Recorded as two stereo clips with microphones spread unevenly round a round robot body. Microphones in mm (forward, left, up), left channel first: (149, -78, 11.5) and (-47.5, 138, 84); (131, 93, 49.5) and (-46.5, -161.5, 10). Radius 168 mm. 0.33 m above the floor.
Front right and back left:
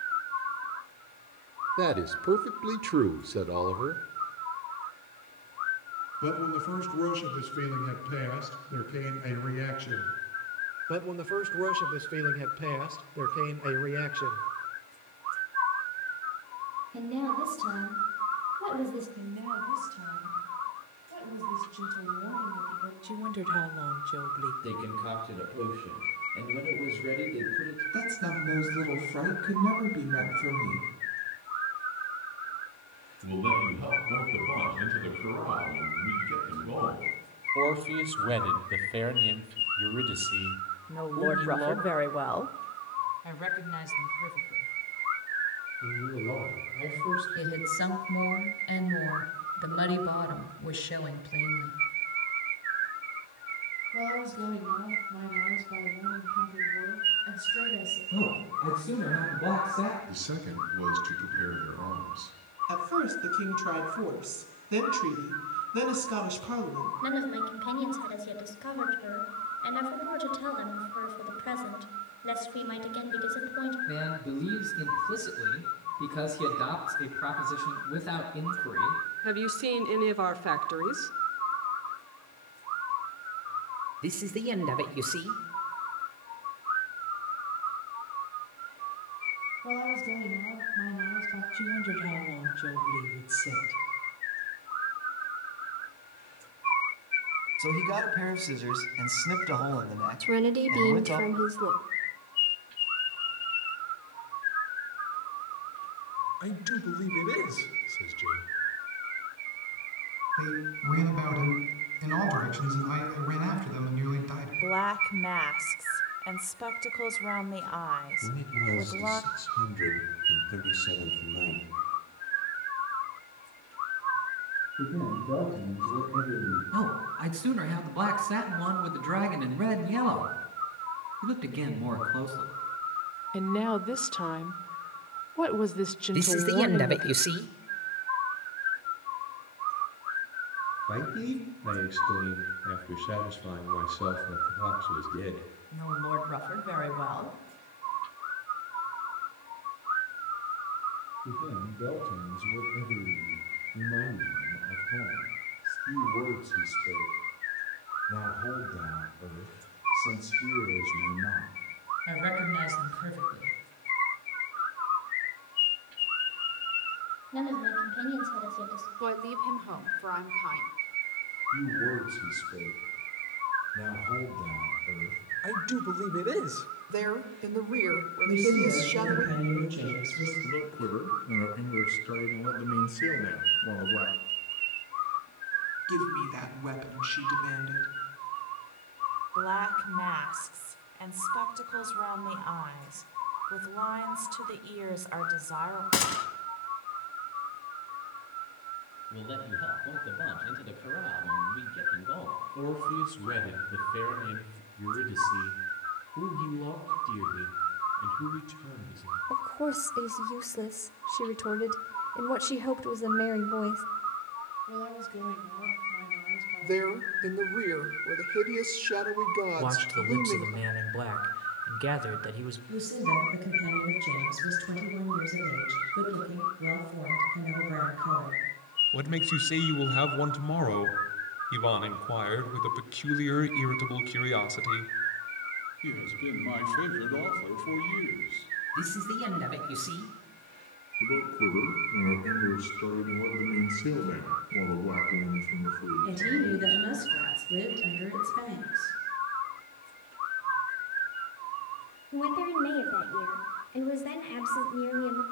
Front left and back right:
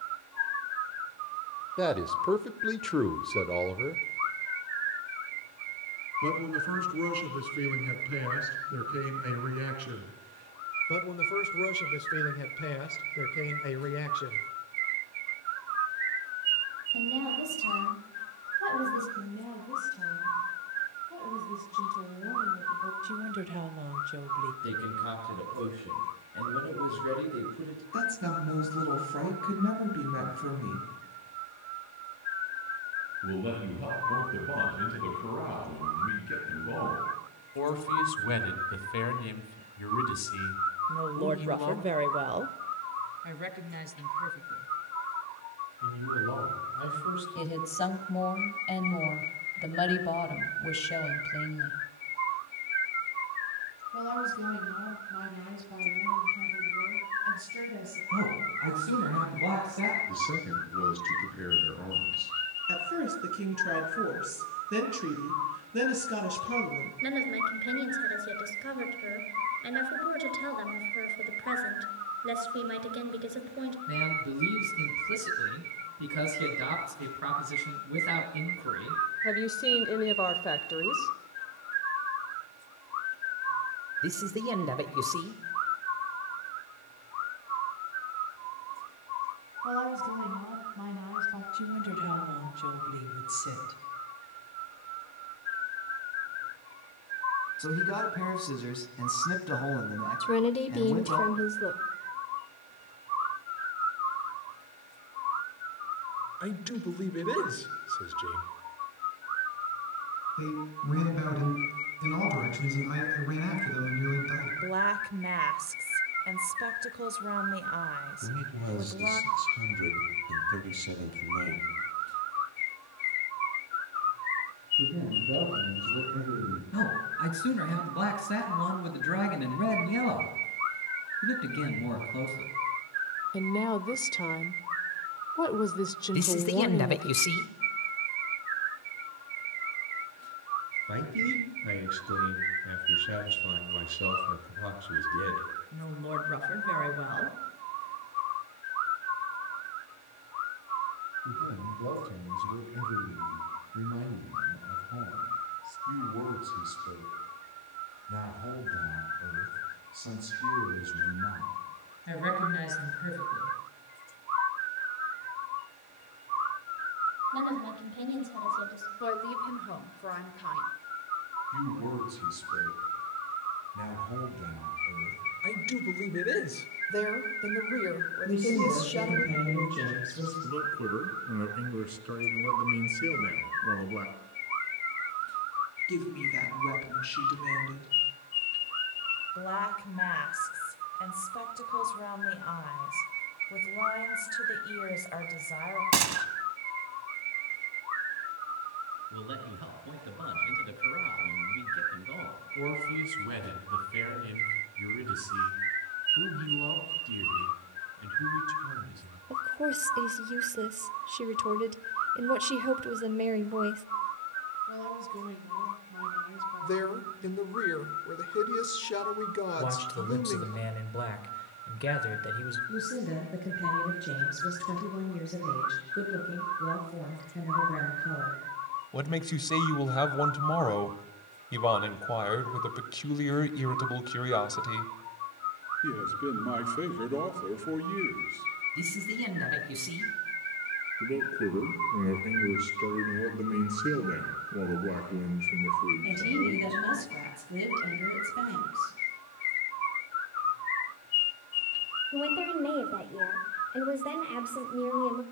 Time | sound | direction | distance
1.8 | a man speaking | 165° left | 0.8 m
6.2 | a man speaking | 95° right | 4.5 m
10.9 | a man speaking | 70° left | 1.2 m
16.9 | a woman speaking | 155° right | 7.5 m
19.2 | a woman speaking | 135° left | 8 m
23.0 | a woman speaking | 170° right | 1.1 m
24.6 | a man speaking | 160° right | 5.5 m
27.9 | a woman speaking | straight behind | 6.5 m
33.2 | a man speaking | 170° left | 7.5 m
37.5 | a man speaking | 55° left | 2.0 m
40.9 | a woman speaking | 100° right | 0.9 m
43.2 | a woman speaking | 70° right | 3 m
45.8 | a man speaking | 130° right | 10 m
47.4 | a woman speaking | 20° right | 3 m
53.9 | a woman speaking | 175° right | 7.5 m
58.1 | a man speaking | 120° right | 8 m
60.1 | a man speaking | 145° left | 5 m
62.7 | a woman speaking | 170° left | 4 m
67.0 | a woman speaking | 75° right | 5.5 m
73.9 | a man speaking | 130° right | 4 m
79.2 | a woman speaking | 135° left | 1.0 m
84.0 | a man speaking | 170° right | 1.2 m
89.6 | a woman speaking | 115° right | 3.5 m
91.5 | a woman speaking | 115° right | 6 m
97.6 | a man speaking | 135° left | 2.5 m
100.2 | a woman speaking | 120° left | 1.0 m
106.4 | a man speaking | 30° right | 3.5 m
110.4 | a man speaking | 110° left | 4.5 m
114.6 | a woman speaking | 115° right | 1.0 m
118.2 | a man speaking | 100° right | 5 m
124.8 | a man speaking | 140° right | 6.5 m
126.7 | a man speaking | 120° left | 3.5 m
133.3 | a woman speaking | 20° right | 0.8 m
136.1 | a man speaking | 70° left | 1.1 m
140.9 | a man speaking | 135° right | 4.5 m
145.7 | a woman speaking | 75° right | 4 m
151.2 | a man speaking | 115° right | 6 m
155.9 | a man speaking | 135° right | 9 m
162.1 | a woman speaking | 115° left | 6 m
167.3 | a woman speaking | 135° right | 9.5 m
169.0 | a woman speaking | 110° left | 1.4 m
171.5 | a man speaking | 150° right | 7.5 m
175.4 | a man speaking | 35° left | 1.5 m
176.9 | a woman speaking | 125° left | 1.6 m
178.2 | a woman speaking | 140° left | 8.5 m
180.4 | a man speaking | 90° right | 4.5 m
185.9 | a woman speaking | 120° left | 4.5 m
189.3 | a woman speaking | 115° left | 1.8 m
195.9 | a gunshot | 95° right | 1.1 m
199.1 | a man speaking | 115° right | 5.5 m
202.6 | a man speaking | 120° right | 5 m
209.3 | a woman speaking | 95° right | 0.9 m
214.7 | a woman speaking | 100° right | 5.5 m
216.6 | a woman speaking | 75° left | 1.2 m
219.6 | a man speaking | 105° left | 1.8 m
222.7 | a woman speaking | 145° left | 6 m
228.9 | a man speaking | 25° right | 1.5 m
235.8 | a man speaking | 45° right | 4.5 m
238.8 | a man speaking | 170° right | 4 m
241.0 | a man speaking | 70° right | 4.5 m
246.0 | a woman speaking | 165° right | 7 m
252.1 | a woman speaking | 50° right | 1.7 m